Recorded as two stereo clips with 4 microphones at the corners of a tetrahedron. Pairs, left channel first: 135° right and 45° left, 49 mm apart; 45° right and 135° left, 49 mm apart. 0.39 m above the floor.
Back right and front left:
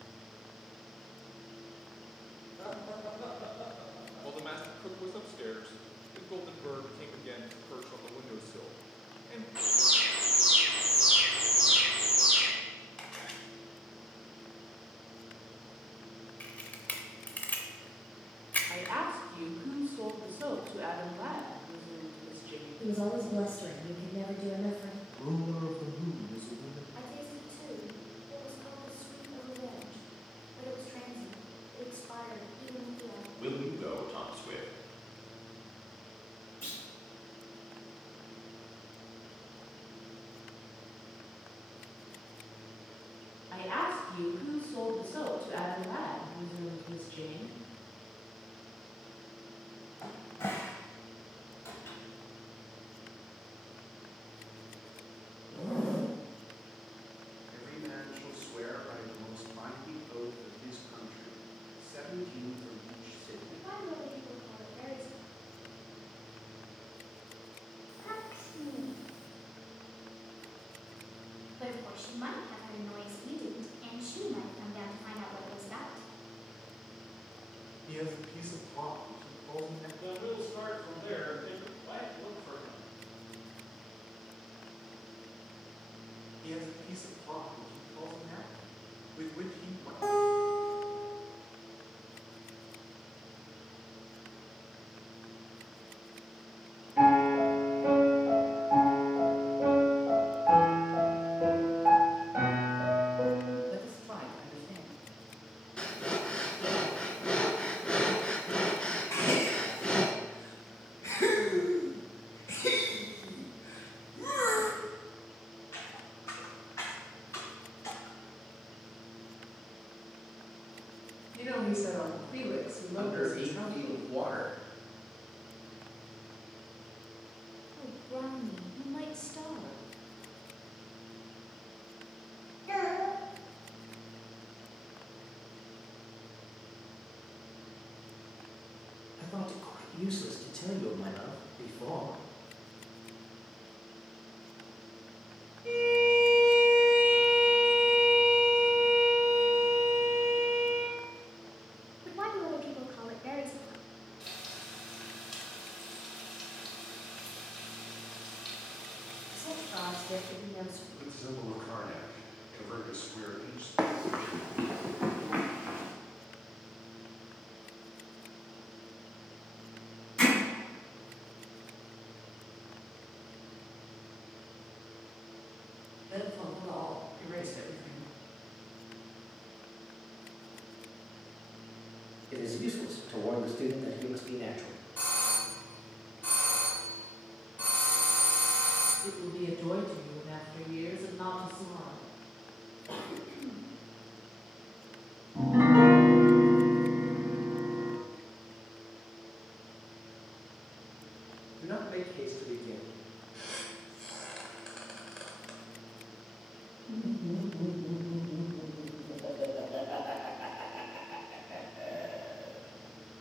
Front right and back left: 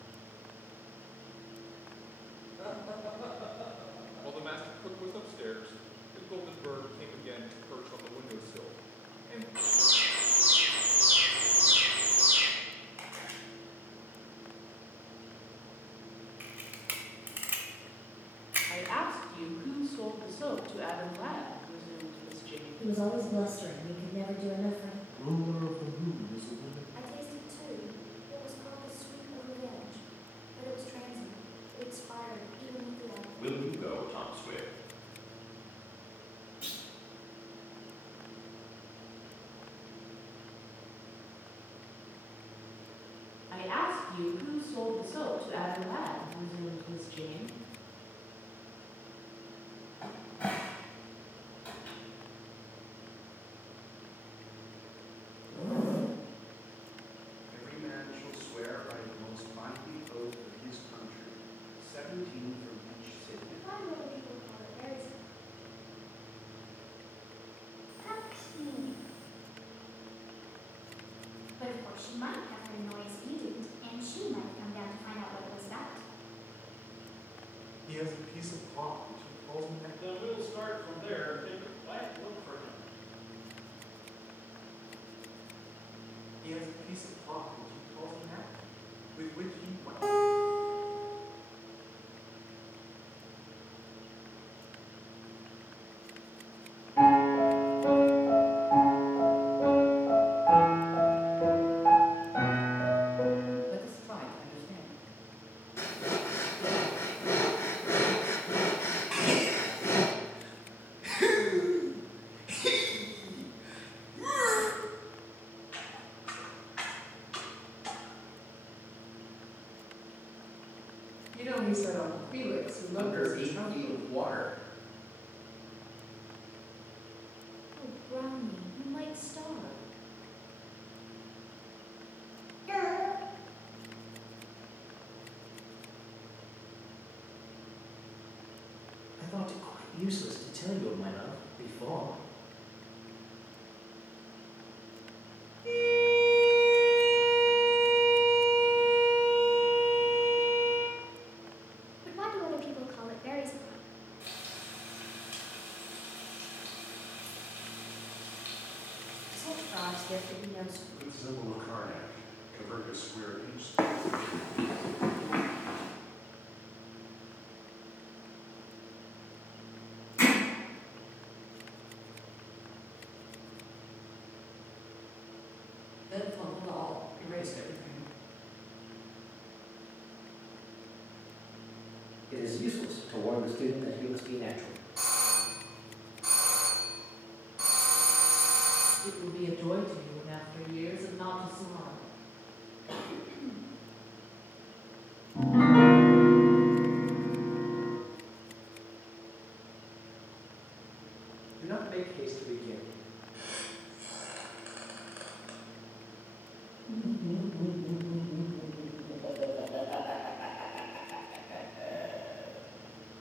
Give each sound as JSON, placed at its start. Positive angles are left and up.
{"t": 2.6, "sound": "laughter", "azimuth_deg": -145, "distance_m": 0.9}
{"t": 4.2, "sound": "a man speaking", "azimuth_deg": 165, "distance_m": 0.8}
{"t": 9.6, "sound": "an alarm", "azimuth_deg": 115, "distance_m": 0.8}
{"t": 13.0, "sound": "a camera shutter", "azimuth_deg": 150, "distance_m": 1.2}
{"t": 16.4, "sound": "a camera shutter", "azimuth_deg": 175, "distance_m": 0.7}
{"t": 18.7, "sound": "a woman speaking", "azimuth_deg": 15, "distance_m": 1.0}
{"t": 22.8, "sound": "a woman speaking", "azimuth_deg": -85, "distance_m": 1.1}
{"t": 25.1, "sound": "a man speaking", "azimuth_deg": -90, "distance_m": 1.3}
{"t": 26.9, "sound": "a woman speaking", "azimuth_deg": -135, "distance_m": 1.5}
{"t": 33.4, "sound": "a man speaking", "azimuth_deg": -35, "distance_m": 1.5}
{"t": 36.6, "sound": "a clunk", "azimuth_deg": -160, "distance_m": 2.5}
{"t": 43.5, "sound": "a woman speaking", "azimuth_deg": -80, "distance_m": 2.5}
{"t": 50.0, "sound": "a cupboard door", "azimuth_deg": -105, "distance_m": 0.9}
{"t": 55.5, "sound": "a zipper", "azimuth_deg": -55, "distance_m": 1.3}
{"t": 57.5, "sound": "a man speaking", "azimuth_deg": -5, "distance_m": 1.5}
{"t": 63.5, "sound": "a woman speaking", "azimuth_deg": -15, "distance_m": 2.0}
{"t": 67.9, "sound": "a child speaking", "azimuth_deg": -120, "distance_m": 1.0}
{"t": 71.6, "sound": "a woman speaking", "azimuth_deg": -25, "distance_m": 1.8}
{"t": 77.9, "sound": "a man speaking", "azimuth_deg": -110, "distance_m": 1.2}
{"t": 80.0, "sound": "a man speaking", "azimuth_deg": -100, "distance_m": 3.0}
{"t": 86.4, "sound": "a man speaking", "azimuth_deg": 165, "distance_m": 1.3}
{"t": 90.0, "sound": "a guitar", "azimuth_deg": -130, "distance_m": 1.2}
{"t": 97.0, "sound": "a piano", "azimuth_deg": -15, "distance_m": 1.6}
{"t": 103.7, "sound": "a man speaking", "azimuth_deg": -5, "distance_m": 1.4}
{"t": 105.8, "sound": "breathing", "azimuth_deg": -65, "distance_m": 0.7}
{"t": 109.1, "sound": "a gasp", "azimuth_deg": -145, "distance_m": 0.8}
{"t": 115.7, "sound": "footsteps", "azimuth_deg": -100, "distance_m": 2.0}
{"t": 121.3, "sound": "a woman speaking", "azimuth_deg": -145, "distance_m": 3.0}
{"t": 123.0, "sound": "a man speaking", "azimuth_deg": -25, "distance_m": 2.0}
{"t": 127.8, "sound": "a woman speaking", "azimuth_deg": 170, "distance_m": 0.9}
{"t": 132.7, "sound": "a child speaking", "azimuth_deg": -105, "distance_m": 1.9}
{"t": 139.2, "sound": "a man speaking", "azimuth_deg": -95, "distance_m": 0.9}
{"t": 145.7, "sound": "a violin", "azimuth_deg": -25, "distance_m": 1.1}
{"t": 152.1, "sound": "a woman speaking", "azimuth_deg": 35, "distance_m": 0.8}
{"t": 154.2, "sound": "frying", "azimuth_deg": 150, "distance_m": 1.5}
{"t": 159.3, "sound": "a woman speaking", "azimuth_deg": -135, "distance_m": 1.8}
{"t": 160.9, "sound": "a man speaking", "azimuth_deg": -75, "distance_m": 2.0}
{"t": 163.8, "sound": "running footsteps", "azimuth_deg": -30, "distance_m": 0.8}
{"t": 170.2, "sound": "hammering", "azimuth_deg": -55, "distance_m": 2.5}
{"t": 176.1, "sound": "a woman speaking", "azimuth_deg": -5, "distance_m": 3.0}
{"t": 182.3, "sound": "a man speaking", "azimuth_deg": -40, "distance_m": 1.9}
{"t": 185.0, "sound": "a doorbell", "azimuth_deg": -145, "distance_m": 1.7}
{"t": 189.0, "sound": "a woman speaking", "azimuth_deg": -85, "distance_m": 1.2}
{"t": 192.9, "sound": "a cough", "azimuth_deg": -100, "distance_m": 1.1}
{"t": 195.3, "sound": "a piano", "azimuth_deg": 5, "distance_m": 0.9}
{"t": 201.6, "sound": "a man speaking", "azimuth_deg": -105, "distance_m": 2.0}
{"t": 203.3, "sound": "a squeak", "azimuth_deg": 155, "distance_m": 1.2}
{"t": 206.9, "sound": "laughter", "azimuth_deg": -35, "distance_m": 2.0}